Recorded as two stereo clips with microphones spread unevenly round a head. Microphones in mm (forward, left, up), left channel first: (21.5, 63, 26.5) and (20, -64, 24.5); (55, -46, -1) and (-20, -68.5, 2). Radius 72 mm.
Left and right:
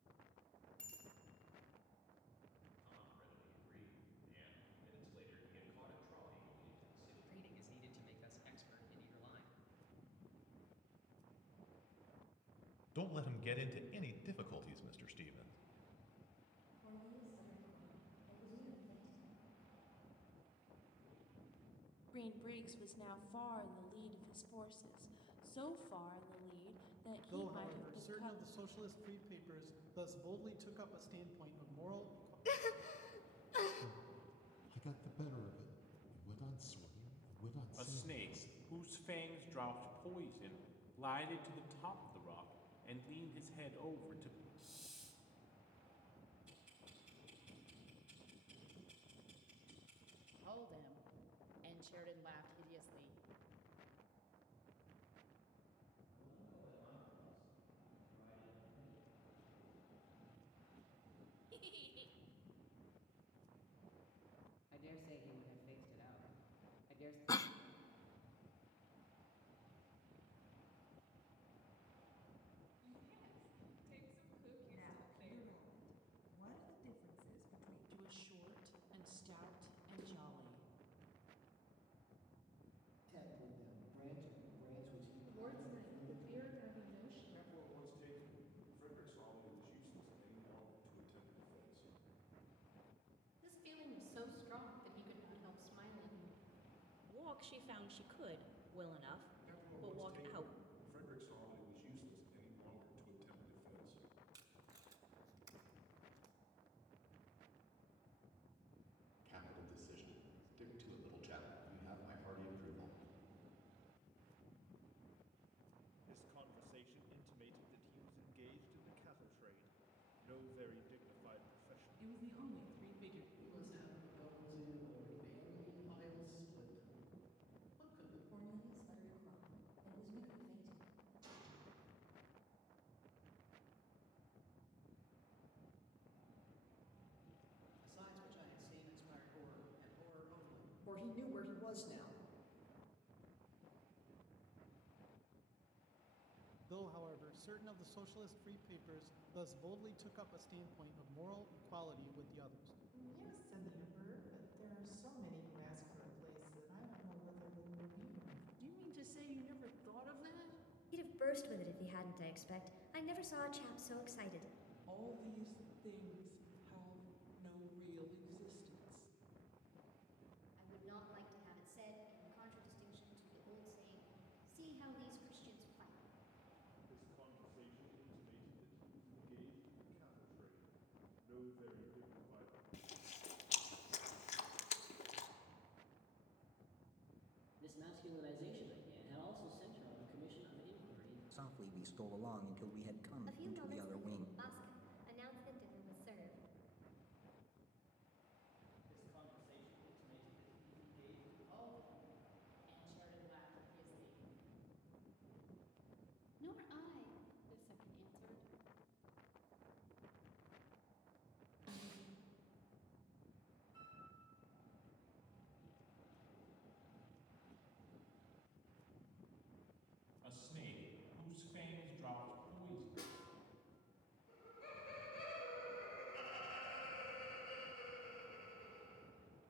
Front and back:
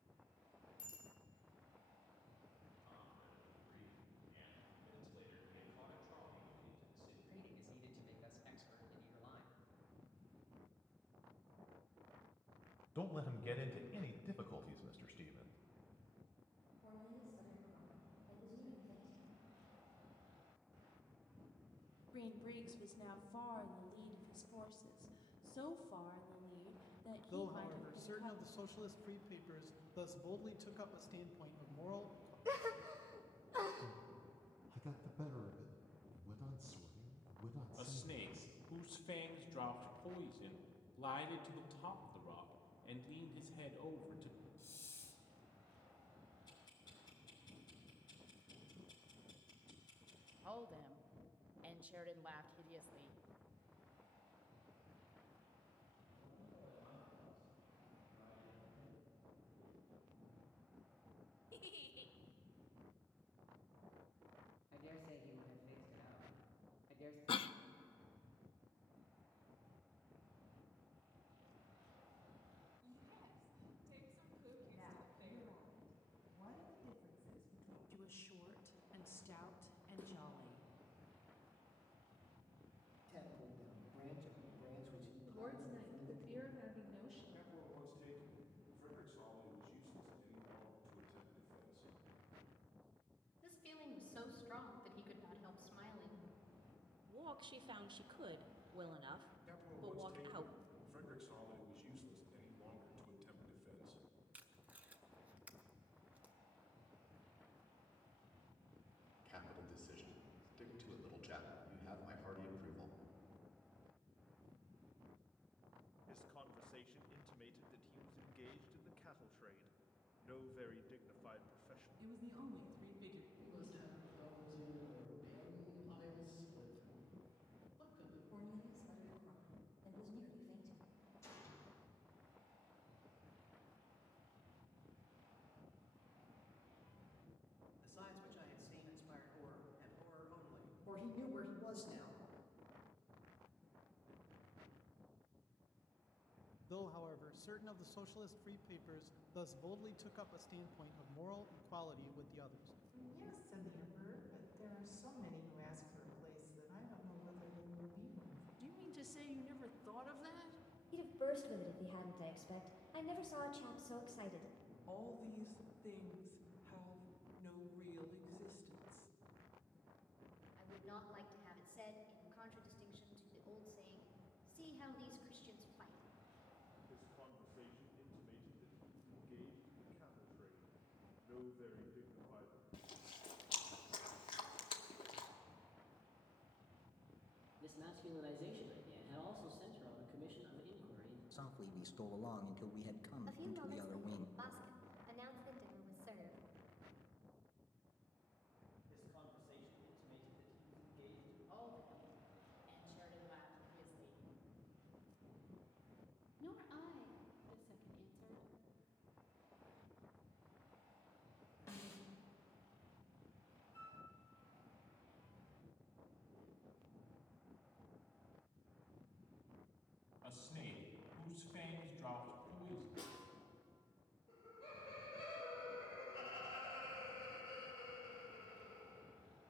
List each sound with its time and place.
0.8 s a bicycle bell: 5° left, 3 m
2.8 s a man speaking: 10° right, 6 m
7.3 s a man speaking: 60° left, 2.0 m
12.9 s a man speaking: 90° left, 0.8 m
16.8 s a woman speaking: 45° left, 3 m
22.1 s a woman speaking: 45° left, 0.8 m
27.3 s a man speaking: 25° right, 1.2 m
32.5 s a gasp: 125° left, 0.5 m
33.8 s a man speaking: 115° left, 0.8 m
37.8 s a man speaking: 15° left, 1.2 m
44.6 s a hiss: straight ahead, 1.2 m
46.5 s ticking: 10° right, 5 m
50.4 s a woman speaking: 90° right, 0.9 m
56.1 s a man speaking: 45° left, 5.5 m
61.5 s a giggle: 35° right, 0.8 m
64.7 s a man speaking: 40° left, 1.1 m
67.3 s a cough: 25° left, 0.5 m
72.8 s a woman speaking: 120° right, 2 m
74.7 s a woman speaking: 75° left, 1.5 m
77.9 s a woman speaking: 40° right, 1.6 m
80.0 s footsteps: 45° right, 2 m
83.1 s a man speaking: 60° right, 4 m
85.2 s a woman speaking: 80° right, 2 m
87.3 s a man speaking: 35° left, 2.5 m
93.4 s a woman speaking: 55° right, 3.5 m
97.1 s a woman speaking: 145° right, 0.7 m
99.5 s a man speaking: 80° right, 3 m
104.3 s tape being pulled: 120° right, 0.7 m
109.2 s a man speaking: 60° right, 4 m
116.1 s a man speaking: 60° right, 1.1 m
122.0 s a woman speaking: 130° right, 1.9 m
123.3 s a woman speaking: 15° left, 6.5 m
128.3 s a woman speaking: 25° right, 3.5 m
131.2 s a gunshot: 35° right, 2.5 m
137.8 s a man speaking: 40° right, 3 m
140.9 s a woman speaking: 40° left, 1.4 m
146.7 s a man speaking: 30° right, 0.6 m
152.9 s a woman speaking: 30° right, 4 m
158.6 s a woman speaking: 75° right, 1.5 m
160.9 s a woman speaking: 80° left, 0.8 m
164.9 s a woman speaking: 40° right, 1.8 m
170.6 s a woman speaking: 55° right, 2.5 m
176.9 s a man speaking: 50° right, 1.6 m
182.7 s chewing: 55° left, 0.7 m
187.6 s a man speaking: 80° right, 2.5 m
191.3 s a man speaking: 25° right, 0.9 m
193.3 s a woman speaking: 110° right, 1.8 m
198.9 s a man speaking: 5° right, 3 m
201.5 s a woman speaking: 55° right, 3.5 m
206.4 s a woman speaking: 45° left, 1.3 m
211.7 s a snare drum: 35° right, 3 m
213.7 s a flute: 35° right, 4 m
220.2 s a man speaking: 40° right, 5.5 m
223.0 s a snare drum: 30° left, 2.5 m
224.3 s laughter: 40° left, 6.5 m